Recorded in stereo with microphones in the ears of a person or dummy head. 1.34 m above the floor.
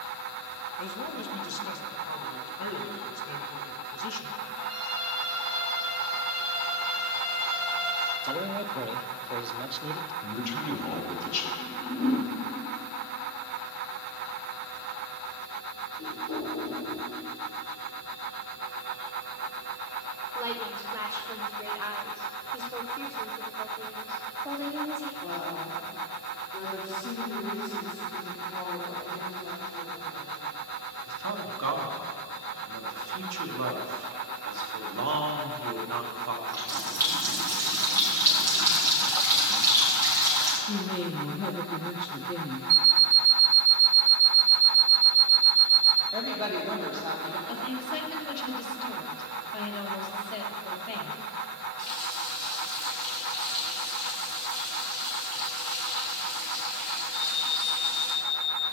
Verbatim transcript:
As long as we discuss the problem entirely from the standpoint of the physician. Tell him I pray for his much needed. Routine involved with the child. Lightning flashed from his great eyes. He spoke fiercely to the Philippians, holding in his equal. There seem to be reasons for the power of the It's telling God that the future life is for long he would not thought. He may have a connection again. Everybody wonders how he of the excitement which had disturbed by an almost said profane.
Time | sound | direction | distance
0.8 | a man speaking | 80° left | 1.6 m
4.6 | a violin | 15° right (ahead or behind) | 2 m
8.2 | a man speaking | 30° right (ahead or behind) | 0.5 m
10.2 | a man speaking | 45° left (ahead or behind) | 2.5 m
11.6 | a whoosh | 35° left (ahead or behind) | 1.4 m
16.0 | knocking | 70° left (ahead or behind) | 3 m
20.4 | a woman speaking | 15° right (ahead or behind) | 0.8 m
25.2 | a woman speaking | 80° left | 3 m
31.1 | a man speaking | 65° right (ahead or behind) | 1.1 m
36.5 | a running tap | 10° right (ahead or behind) | 1.4 m
40.7 | a man speaking | 25° left (ahead or behind) | 0.8 m
42.7 | an alarm clock | 50° right (ahead or behind) | 0.7 m
46.1 | a woman speaking | 15° right (ahead or behind) | 1.6 m
47.5 | a woman speaking | 45° left (ahead or behind) | 1.7 m
51.8 | a running tap | 5° left (ahead or behind) | 3 m
57.1 | an alarm clock | 30° right (ahead or behind) | 0.9 m